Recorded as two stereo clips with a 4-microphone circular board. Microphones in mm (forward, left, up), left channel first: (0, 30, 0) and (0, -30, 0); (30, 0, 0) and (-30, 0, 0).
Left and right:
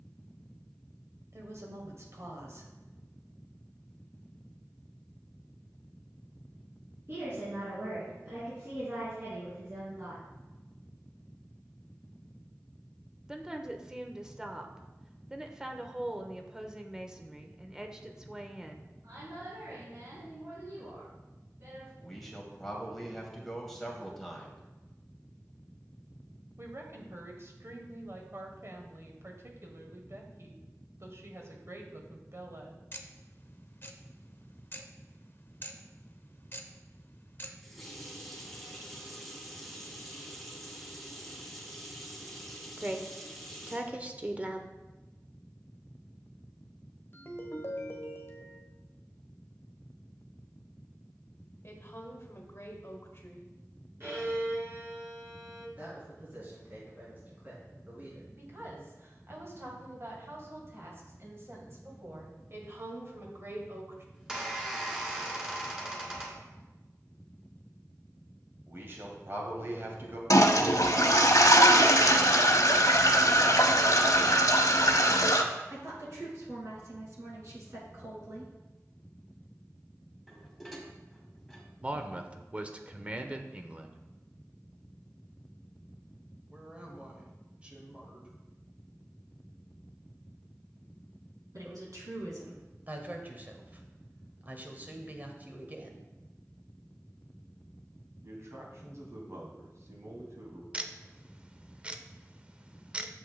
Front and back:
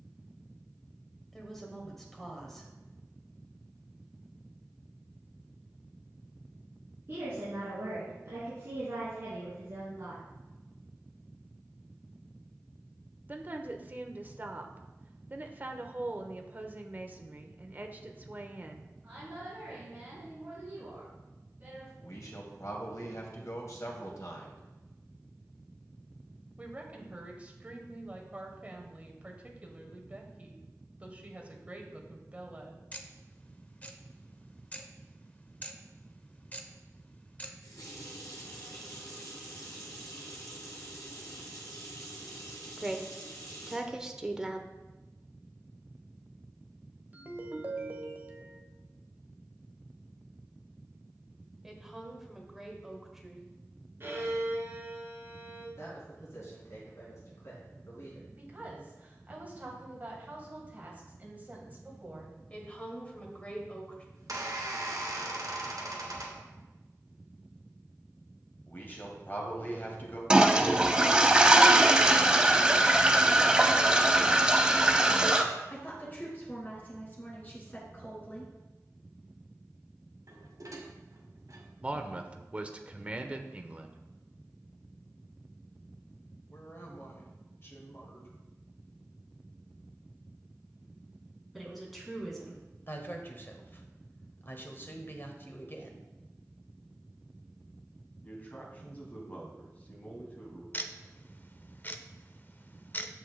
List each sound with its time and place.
1.3 s a woman speaking: 85° right, 1.9 m
7.1 s a woman speaking: 135° right, 4 m
13.3 s a woman speaking: 160° right, 0.9 m
19.0 s a woman speaking: 125° right, 4 m
22.0 s a man speaking: 5° left, 2 m
26.6 s a woman speaking: 115° right, 1.5 m
32.9 s ticking: 55° left, 0.8 m
37.6 s a running tap: straight ahead, 2 m
42.8 s a woman speaking: 110° right, 0.8 m
47.1 s a ringtone: 125° left, 1.2 m
51.6 s a woman speaking: 100° left, 1.5 m
54.0 s a violin: 130° right, 4 m
55.8 s a man speaking: 30° right, 3.5 m
58.3 s a woman speaking: 120° right, 2.5 m
62.5 s a woman speaking: 65° right, 2.0 m
64.1 s a squeak: 170° right, 2 m
68.7 s a man speaking: 50° right, 2 m
70.3 s a toilet flushing: 105° left, 0.8 m
75.7 s a woman speaking: 60° right, 4.5 m
80.3 s dishes clattering: straight behind, 1.8 m
81.8 s a man speaking: 130° right, 0.8 m
86.5 s a woman speaking: 30° right, 1.9 m
91.5 s a woman speaking: 90° right, 3.5 m
92.9 s a man speaking: 40° right, 1.3 m
98.2 s a man speaking: 60° right, 2.5 m
100.7 s ticking: 30° right, 0.5 m